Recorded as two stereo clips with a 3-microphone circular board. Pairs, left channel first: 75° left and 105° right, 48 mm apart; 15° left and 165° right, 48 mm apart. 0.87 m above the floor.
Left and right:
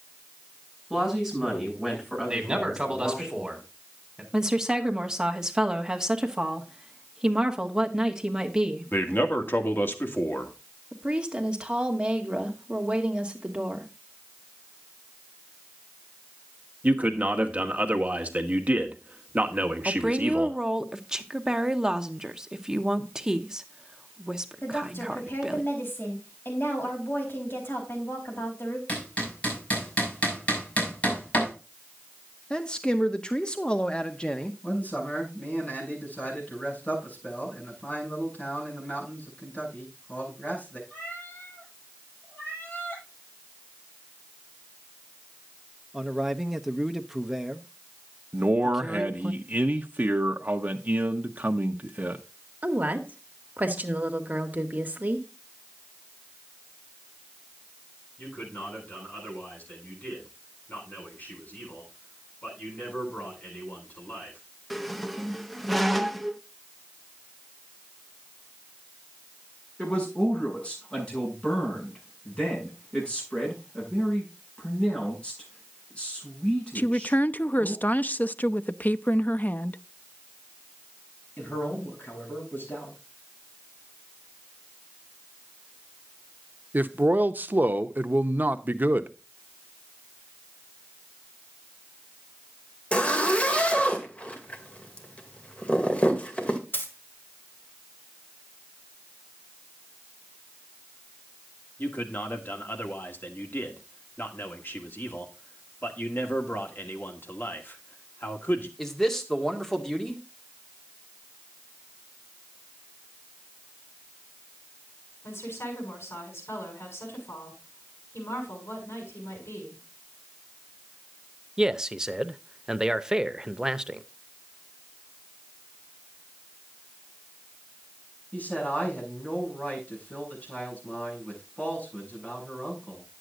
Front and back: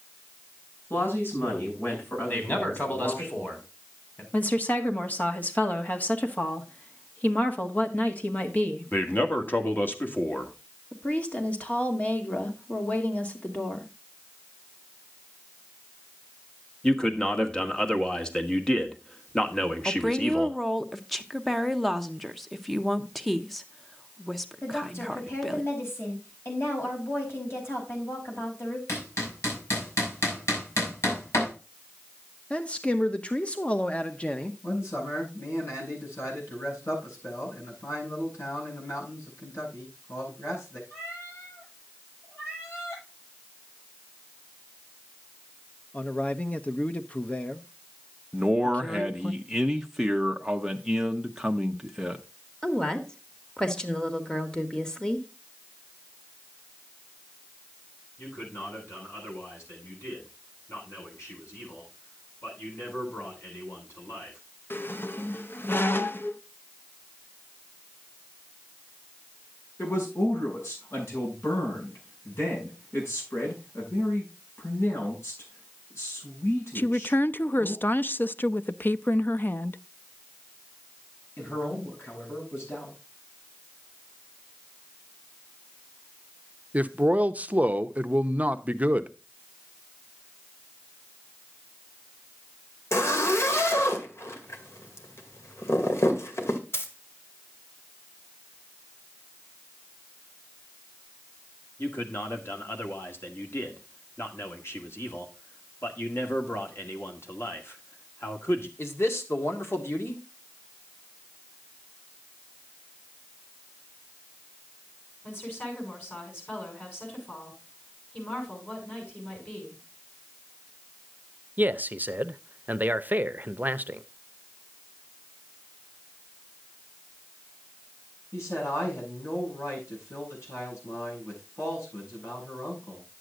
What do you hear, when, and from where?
0.9 s a woman speaking: 15° right, 9 m
2.3 s a man speaking: 30° right, 4 m
4.3 s a woman speaking: 30° right, 1.6 m
8.9 s a man speaking: 50° left, 1.8 m
10.9 s a woman speaking: 40° right, 2 m
16.8 s a man speaking: 55° right, 1.5 m
19.9 s a woman speaking: 70° right, 0.9 m
24.6 s a woman speaking: 40° left, 5 m
28.9 s hammering: 20° left, 6 m
32.5 s a man speaking: 30° left, 0.9 m
34.6 s a man speaking: 20° left, 9 m
40.9 s a cat meowing: 35° left, 8.5 m
45.9 s a man speaking: 25° right, 0.6 m
48.3 s a man speaking: 80° right, 0.9 m
52.6 s a woman speaking: 55° right, 1.7 m
58.2 s a man speaking: 25° left, 9.5 m
64.7 s a squeak: 15° right, 0.7 m
69.8 s a man speaking: 10° left, 8 m
76.8 s a woman speaking: 40° left, 0.5 m
81.4 s a man speaking: 40° left, 6.5 m
86.7 s a man speaking: 125° right, 0.7 m
92.9 s a zipper: 15° left, 1.9 m
96.7 s a dropped coin: 40° left, 1.7 m
101.8 s a man speaking: 40° left, 1.9 m
108.8 s a man speaking: 5° right, 2 m
115.2 s a woman speaking: 60° left, 6.5 m
121.6 s a man speaking: 170° right, 0.6 m
128.3 s a man speaking: 20° left, 9 m